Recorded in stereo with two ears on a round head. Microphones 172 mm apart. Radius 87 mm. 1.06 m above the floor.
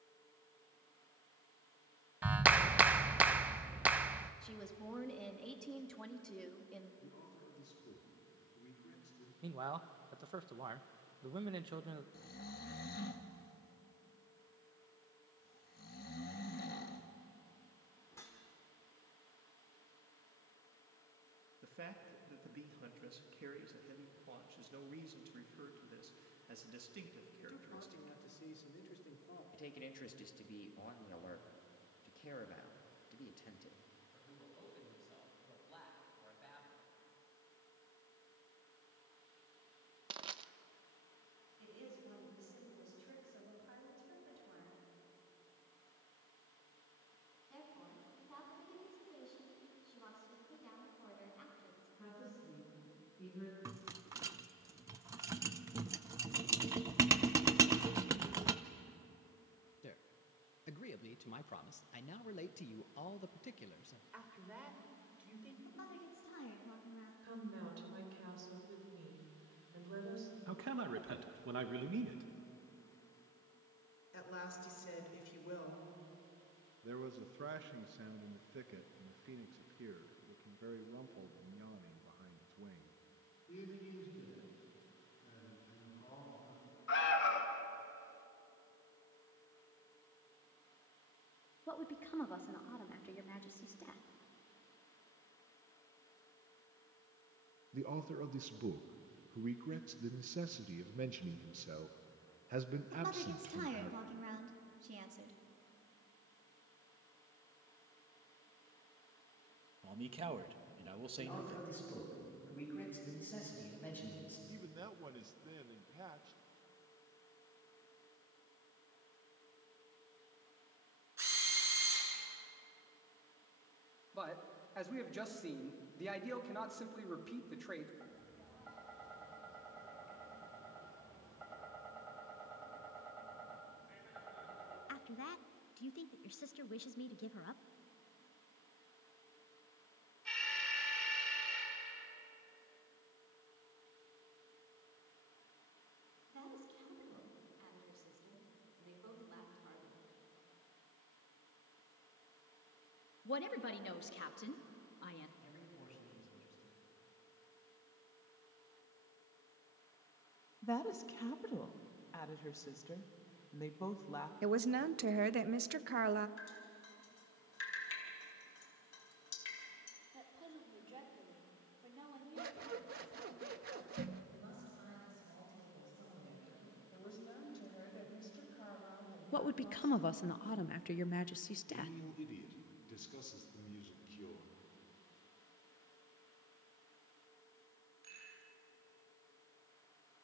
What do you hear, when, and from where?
2.2 s a clap: 10° right (ahead or behind), 0.8 m
4.4 s a woman speaking: 5° left (ahead or behind), 2 m
7.0 s a man speaking: 65° left (ahead or behind), 3 m
9.4 s a man speaking: 25° right (ahead or behind), 0.7 m
12.1 s snoring: 50° left (ahead or behind), 1.2 m
18.1 s a whoosh: 15° left (ahead or behind), 3 m
21.6 s a man speaking: 55° right (ahead or behind), 2.0 m
27.4 s a man speaking: 60° left (ahead or behind), 2.5 m
29.5 s a man speaking: 45° left (ahead or behind), 1.7 m
34.1 s a man speaking: 5° left (ahead or behind), 6 m
40.1 s crushing: 25° right (ahead or behind), 0.6 m
41.6 s a woman speaking: 85° right, 8 m
47.5 s a woman speaking: centre (ahead or behind), 9.5 m
52.0 s a woman speaking: 5° left (ahead or behind), 9.5 m
53.6 s a rattle: 15° right (ahead or behind), 0.7 m
59.8 s a man speaking: 40° left (ahead or behind), 0.7 m
64.1 s a woman speaking: 5° right (ahead or behind), 4 m
65.7 s a woman speaking: 75° left (ahead or behind), 1.6 m
67.2 s a woman speaking: 70° right (ahead or behind), 5 m
70.5 s a man speaking: 70° right (ahead or behind), 1.1 m
74.1 s a woman speaking: 65° left (ahead or behind), 4 m
76.8 s a man speaking: 60° right (ahead or behind), 1.1 m
83.5 s a man speaking: 35° left (ahead or behind), 8.5 m
86.9 s an alarm: 65° left (ahead or behind), 1.7 m
91.7 s a woman speaking: 10° left (ahead or behind), 1.9 m
97.7 s a man speaking: 40° right (ahead or behind), 0.7 m
102.9 s a woman speaking: 40° right (ahead or behind), 2.0 m
109.8 s a man speaking: 30° right (ahead or behind), 1.3 m
111.2 s a man speaking: 10° left (ahead or behind), 8.5 m
114.5 s a man speaking: 20° right (ahead or behind), 1.2 m
121.2 s a drill: 15° right (ahead or behind), 8 m
124.1 s a man speaking: centre (ahead or behind), 1.9 m
128.0 s tapping: 5° right (ahead or behind), 5.5 m
134.9 s a woman speaking: 75° left (ahead or behind), 0.7 m
140.2 s an alarm: 5° left (ahead or behind), 5 m
146.3 s a woman speaking: 80° right, 4 m
153.2 s a woman speaking: 60° left (ahead or behind), 1.6 m
155.4 s a man speaking: 40° left (ahead or behind), 6.5 m
160.6 s a woman speaking: 15° left (ahead or behind), 1.3 m
164.4 s a woman speaking: 55° right (ahead or behind), 0.7 m
166.4 s dripping: 85° left, 4 m
170.1 s a woman speaking: 25° right (ahead or behind), 3.5 m
172.4 s scissors: 55° right (ahead or behind), 1.3 m
174.3 s a woman speaking: 80° right, 5.5 m
176.9 s a woman speaking: 25° left (ahead or behind), 4.5 m
179.3 s a woman speaking: 45° left (ahead or behind), 0.6 m
181.7 s a man speaking: 40° left (ahead or behind), 2.5 m
188.0 s a rattle: 35° right (ahead or behind), 7 m